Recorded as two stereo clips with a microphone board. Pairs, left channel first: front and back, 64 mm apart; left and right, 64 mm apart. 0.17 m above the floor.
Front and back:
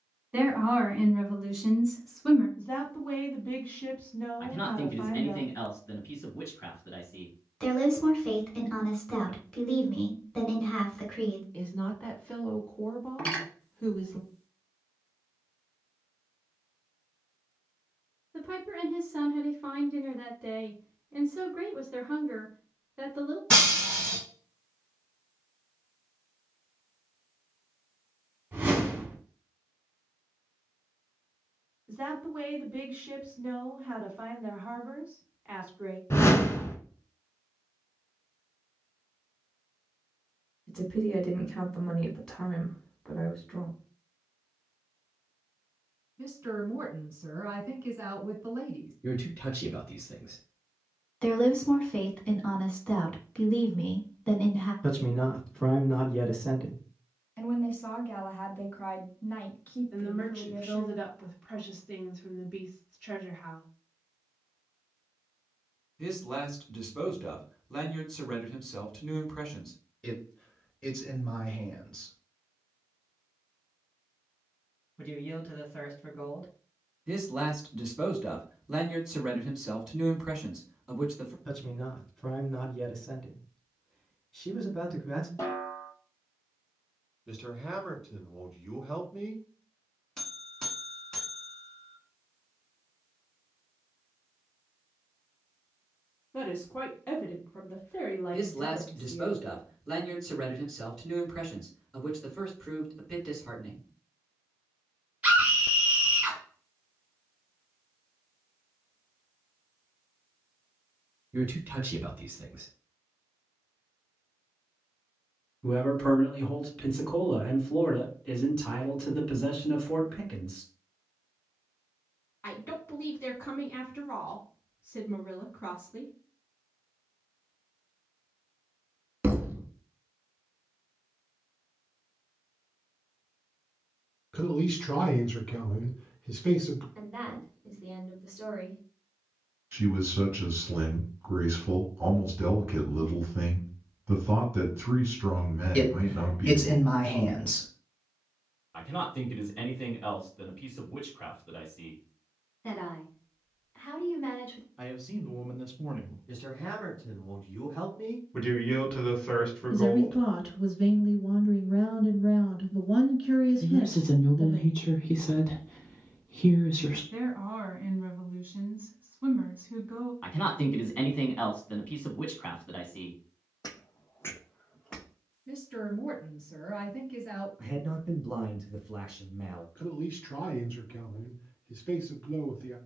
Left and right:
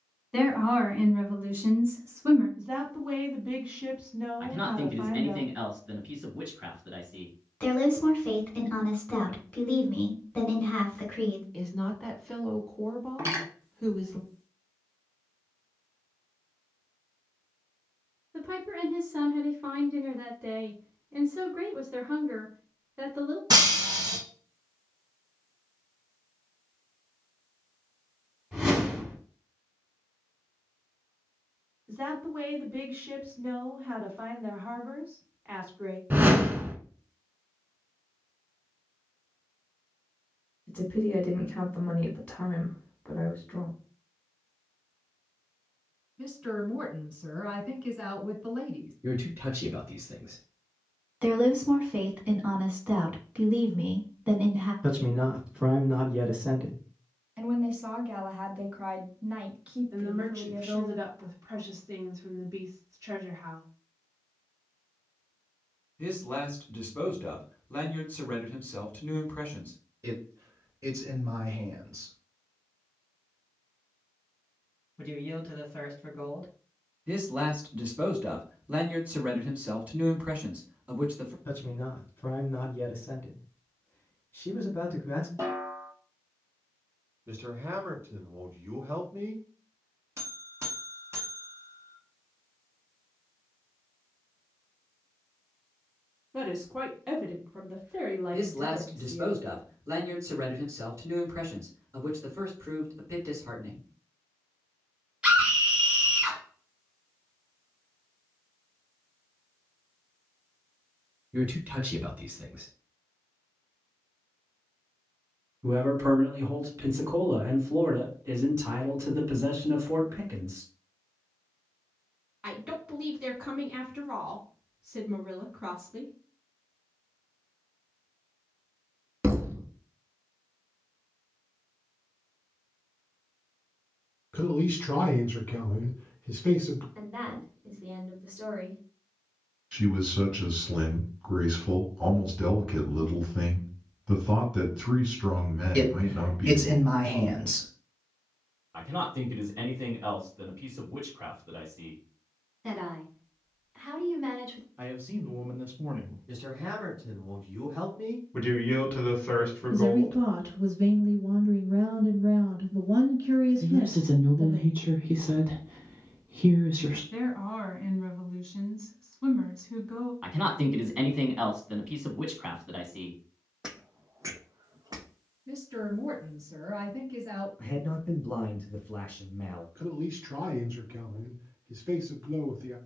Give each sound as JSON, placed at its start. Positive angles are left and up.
{"t": 0.3, "sound": "a woman speaking", "azimuth_deg": -175, "distance_m": 1.1}
{"t": 2.6, "sound": "a woman speaking", "azimuth_deg": -35, "distance_m": 1.1}
{"t": 4.4, "sound": "a man speaking", "azimuth_deg": -30, "distance_m": 2.0}
{"t": 7.6, "sound": "a woman speaking", "azimuth_deg": 55, "distance_m": 1.5}
{"t": 11.5, "sound": "a woman speaking", "azimuth_deg": 20, "distance_m": 1.1}
{"t": 13.2, "sound": "cutlery clinking", "azimuth_deg": -65, "distance_m": 1.2}
{"t": 18.3, "sound": "a woman speaking", "azimuth_deg": -125, "distance_m": 1.2}
{"t": 23.5, "sound": "breaking glass", "azimuth_deg": -75, "distance_m": 1.8}
{"t": 28.5, "sound": "a whoosh", "azimuth_deg": -160, "distance_m": 1.3}
{"t": 31.9, "sound": "a woman speaking", "azimuth_deg": -130, "distance_m": 1.3}
{"t": 36.1, "sound": "a whoosh", "azimuth_deg": -35, "distance_m": 0.5}
{"t": 40.7, "sound": "a woman speaking", "azimuth_deg": 70, "distance_m": 1.1}
{"t": 46.2, "sound": "a woman speaking", "azimuth_deg": -145, "distance_m": 1.6}
{"t": 49.0, "sound": "a man speaking", "azimuth_deg": -50, "distance_m": 2.0}
{"t": 51.2, "sound": "a woman speaking", "azimuth_deg": -55, "distance_m": 1.2}
{"t": 54.8, "sound": "a man speaking", "azimuth_deg": -50, "distance_m": 1.2}
{"t": 57.4, "sound": "a woman speaking", "azimuth_deg": -35, "distance_m": 1.2}
{"t": 59.9, "sound": "a woman speaking", "azimuth_deg": -80, "distance_m": 1.7}
{"t": 66.0, "sound": "a man speaking", "azimuth_deg": 75, "distance_m": 1.1}
{"t": 70.0, "sound": "a man speaking", "azimuth_deg": -75, "distance_m": 1.9}
{"t": 75.0, "sound": "a man speaking", "azimuth_deg": 35, "distance_m": 1.6}
{"t": 77.1, "sound": "a man speaking", "azimuth_deg": -110, "distance_m": 1.1}
{"t": 81.5, "sound": "a man speaking", "azimuth_deg": 80, "distance_m": 1.2}
{"t": 85.4, "sound": "a snare drum", "azimuth_deg": -40, "distance_m": 1.4}
{"t": 87.3, "sound": "a man speaking", "azimuth_deg": -95, "distance_m": 1.3}
{"t": 90.2, "sound": "a buzzer", "azimuth_deg": -80, "distance_m": 1.2}
{"t": 96.3, "sound": "a woman speaking", "azimuth_deg": -20, "distance_m": 1.2}
{"t": 98.3, "sound": "a man speaking", "azimuth_deg": -80, "distance_m": 2.0}
{"t": 105.2, "sound": "a scream", "azimuth_deg": -145, "distance_m": 1.2}
{"t": 111.3, "sound": "a man speaking", "azimuth_deg": -140, "distance_m": 1.3}
{"t": 115.6, "sound": "a man speaking", "azimuth_deg": -70, "distance_m": 2.0}
{"t": 122.4, "sound": "a woman speaking", "azimuth_deg": -15, "distance_m": 2.0}
{"t": 129.2, "sound": "a thud", "azimuth_deg": -130, "distance_m": 0.6}
{"t": 134.3, "sound": "a man speaking", "azimuth_deg": 65, "distance_m": 1.5}
{"t": 136.9, "sound": "a woman speaking", "azimuth_deg": -110, "distance_m": 1.7}
{"t": 139.7, "sound": "a man speaking", "azimuth_deg": 180, "distance_m": 1.6}
{"t": 145.7, "sound": "a man speaking", "azimuth_deg": 35, "distance_m": 1.6}
{"t": 148.7, "sound": "a man speaking", "azimuth_deg": -65, "distance_m": 1.9}
{"t": 152.6, "sound": "a woman speaking", "azimuth_deg": -15, "distance_m": 1.7}
{"t": 154.8, "sound": "a man speaking", "azimuth_deg": -95, "distance_m": 1.2}
{"t": 156.3, "sound": "a man speaking", "azimuth_deg": -20, "distance_m": 1.7}
{"t": 158.3, "sound": "a man speaking", "azimuth_deg": 55, "distance_m": 1.2}
{"t": 159.7, "sound": "a woman speaking", "azimuth_deg": -95, "distance_m": 1.6}
{"t": 163.6, "sound": "a woman speaking", "azimuth_deg": -60, "distance_m": 1.6}
{"t": 167.1, "sound": "a woman speaking", "azimuth_deg": 165, "distance_m": 1.4}
{"t": 170.2, "sound": "a man speaking", "azimuth_deg": -30, "distance_m": 1.1}
{"t": 173.6, "sound": "footsteps", "azimuth_deg": -10, "distance_m": 0.5}
{"t": 175.5, "sound": "a woman speaking", "azimuth_deg": -85, "distance_m": 1.9}
{"t": 177.6, "sound": "a man speaking", "azimuth_deg": 115, "distance_m": 1.0}
{"t": 179.8, "sound": "a man speaking", "azimuth_deg": -50, "distance_m": 1.9}